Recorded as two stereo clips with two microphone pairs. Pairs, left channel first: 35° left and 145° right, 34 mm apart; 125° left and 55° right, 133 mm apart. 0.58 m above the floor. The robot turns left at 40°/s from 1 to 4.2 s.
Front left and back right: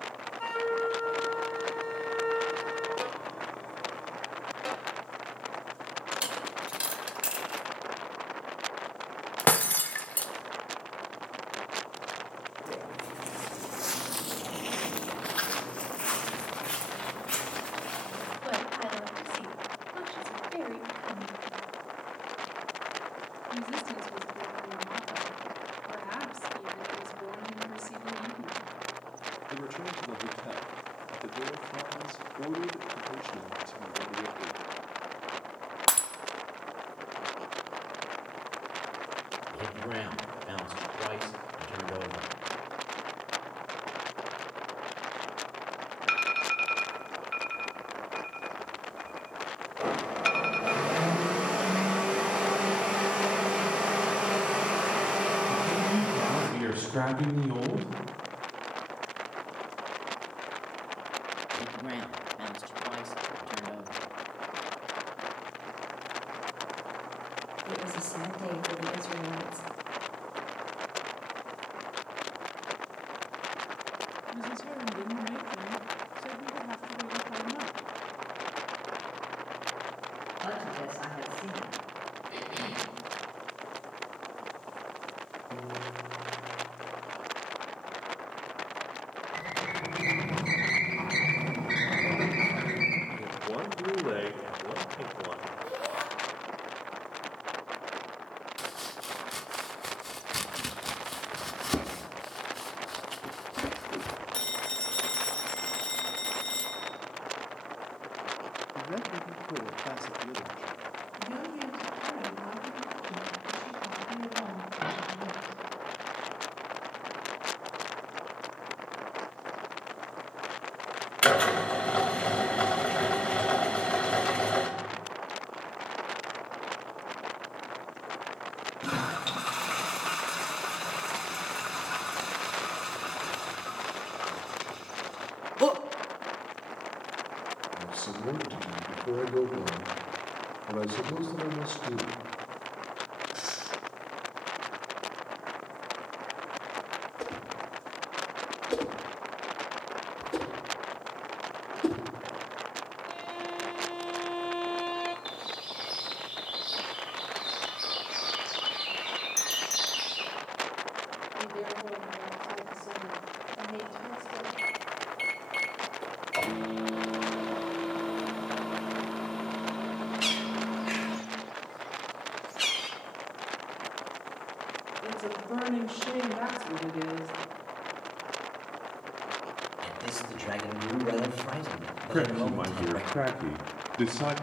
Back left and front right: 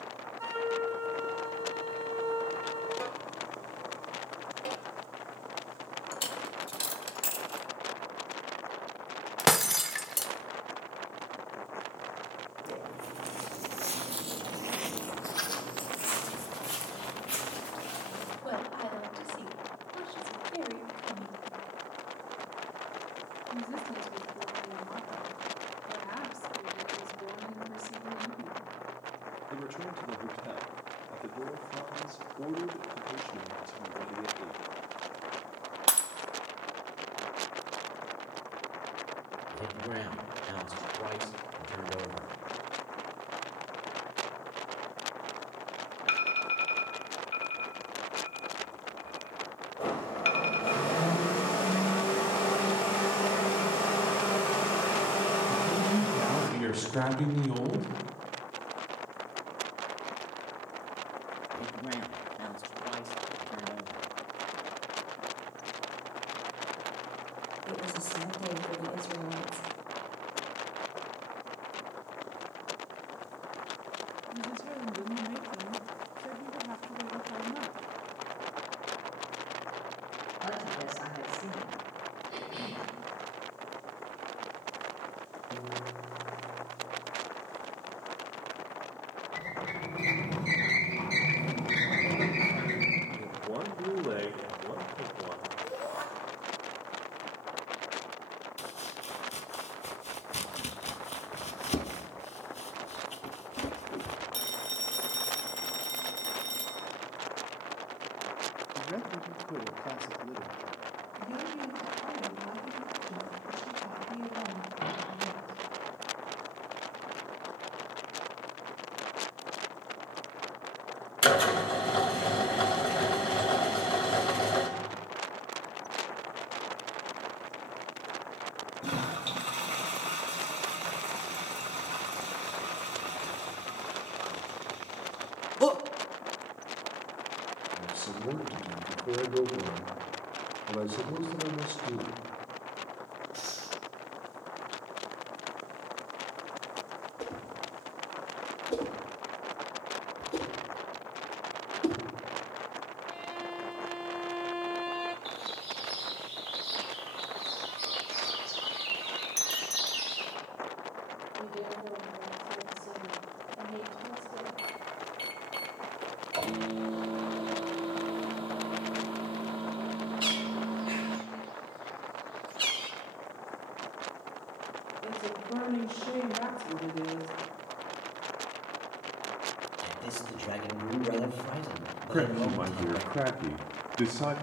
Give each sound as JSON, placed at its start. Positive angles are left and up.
{"t": 0.4, "sound": "a flute", "azimuth_deg": 5, "distance_m": 3.5}
{"t": 3.0, "sound": "a snare drum", "azimuth_deg": -170, "distance_m": 1.0}
{"t": 4.7, "sound": "a snare drum", "azimuth_deg": 125, "distance_m": 1.1}
{"t": 6.1, "sound": "a dropped coin", "azimuth_deg": 170, "distance_m": 0.9}
{"t": 9.4, "sound": "breaking glass", "azimuth_deg": 30, "distance_m": 0.6}
{"t": 12.7, "sound": "footsteps", "azimuth_deg": -80, "distance_m": 3.0}
{"t": 18.4, "sound": "a woman speaking", "azimuth_deg": 170, "distance_m": 2.5}
{"t": 23.5, "sound": "a woman speaking", "azimuth_deg": 85, "distance_m": 1.3}
{"t": 29.5, "sound": "a man speaking", "azimuth_deg": 10, "distance_m": 0.8}
{"t": 35.9, "sound": "breaking glass", "azimuth_deg": -45, "distance_m": 1.3}
{"t": 39.5, "sound": "a man speaking", "azimuth_deg": -105, "distance_m": 2.0}
{"t": 46.1, "sound": "an alarm", "azimuth_deg": 130, "distance_m": 0.8}
{"t": 49.8, "sound": "a blender", "azimuth_deg": 170, "distance_m": 3.0}
{"t": 55.5, "sound": "a man speaking", "azimuth_deg": -145, "distance_m": 4.0}
{"t": 61.5, "sound": "a man speaking", "azimuth_deg": 160, "distance_m": 0.9}
{"t": 67.7, "sound": "a woman speaking", "azimuth_deg": 170, "distance_m": 3.5}
{"t": 74.3, "sound": "a woman speaking", "azimuth_deg": 0, "distance_m": 0.8}
{"t": 80.4, "sound": "a woman speaking", "azimuth_deg": -175, "distance_m": 7.0}
{"t": 82.3, "sound": "a cough", "azimuth_deg": -115, "distance_m": 9.5}
{"t": 85.5, "sound": "a piano", "azimuth_deg": 105, "distance_m": 4.5}
{"t": 89.3, "sound": "a squeak", "azimuth_deg": 155, "distance_m": 8.0}
{"t": 93.1, "sound": "a man speaking", "azimuth_deg": -100, "distance_m": 1.1}
{"t": 95.6, "sound": "a shout", "azimuth_deg": -165, "distance_m": 8.0}
{"t": 98.6, "sound": "chopping", "azimuth_deg": 115, "distance_m": 0.5}
{"t": 104.3, "sound": "a phone ringing", "azimuth_deg": -25, "distance_m": 1.4}
{"t": 108.8, "sound": "a man speaking", "azimuth_deg": 50, "distance_m": 0.9}
{"t": 111.2, "sound": "a woman speaking", "azimuth_deg": -120, "distance_m": 8.0}
{"t": 114.8, "sound": "a dropped coin", "azimuth_deg": 150, "distance_m": 1.3}
{"t": 121.2, "sound": "a drill", "azimuth_deg": 80, "distance_m": 1.9}
{"t": 128.8, "sound": "a toilet flushing", "azimuth_deg": -70, "distance_m": 1.0}
{"t": 135.6, "sound": "a shout", "azimuth_deg": -150, "distance_m": 0.7}
{"t": 137.7, "sound": "a man speaking", "azimuth_deg": 20, "distance_m": 1.8}
{"t": 143.3, "sound": "breathing", "azimuth_deg": -80, "distance_m": 0.8}
{"t": 147.2, "sound": "a whoosh", "azimuth_deg": 115, "distance_m": 1.5}
{"t": 153.1, "sound": "a violin", "azimuth_deg": 15, "distance_m": 0.7}
{"t": 155.2, "sound": "a bird", "azimuth_deg": -90, "distance_m": 1.1}
{"t": 159.4, "sound": "a doorbell", "azimuth_deg": -60, "distance_m": 5.0}
{"t": 161.4, "sound": "a woman speaking", "azimuth_deg": -80, "distance_m": 3.5}
{"t": 164.6, "sound": "a microwave", "azimuth_deg": -30, "distance_m": 0.8}
{"t": 170.2, "sound": "a bird", "azimuth_deg": -65, "distance_m": 1.1}
{"t": 175.0, "sound": "a woman speaking", "azimuth_deg": 150, "distance_m": 1.5}
{"t": 179.8, "sound": "a man speaking", "azimuth_deg": 150, "distance_m": 2.0}
{"t": 182.1, "sound": "a man speaking", "azimuth_deg": -105, "distance_m": 0.8}